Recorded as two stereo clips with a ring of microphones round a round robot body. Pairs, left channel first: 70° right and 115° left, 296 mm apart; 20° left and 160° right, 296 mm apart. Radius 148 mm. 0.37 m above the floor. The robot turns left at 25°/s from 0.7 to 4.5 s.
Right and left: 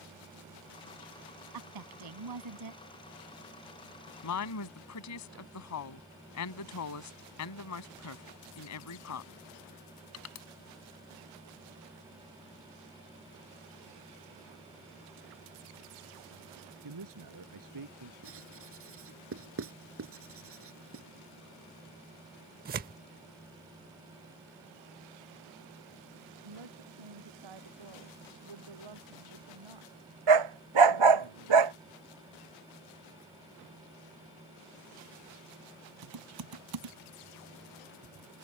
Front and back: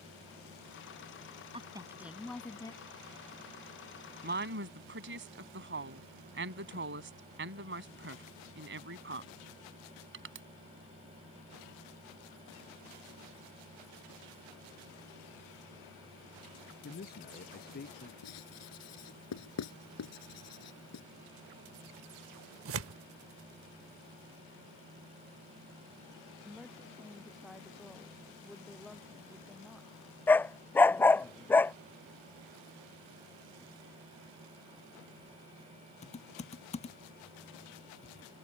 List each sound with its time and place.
1.5 s a woman speaking: 130° left; by 2.8 s 100° left
4.2 s a woman speaking: 95° right; by 9.3 s 105° right
10.1 s crushing: 105° right
16.8 s a man speaking: 85° left
18.2 s writing: 65° left
22.6 s tearing paper: 170° left
26.4 s a woman speaking: 110° left
30.3 s a dog barking: 105° left
36.0 s typing on a keyboard: 95° left